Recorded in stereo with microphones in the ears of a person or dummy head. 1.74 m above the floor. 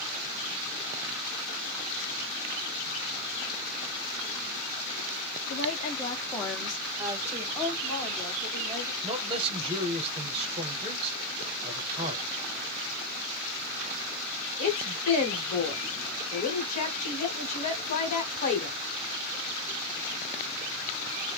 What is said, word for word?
The white and black forms of his own molecule could be made not less injurious than the strong drinks of a car. It's Ben's boy, the little chap she hit when she let fly that Play-Doh.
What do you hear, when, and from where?
5.5 s a woman speaking: 45° left (ahead or behind), 0.6 m; by 7.5 s 15° right (ahead or behind), 1.2 m
7.5 s a woman speaking: 10° left (ahead or behind), 1.1 m
9.0 s a man speaking: 30° right (ahead or behind), 0.8 m
14.6 s a woman speaking: 40° left (ahead or behind), 1.1 m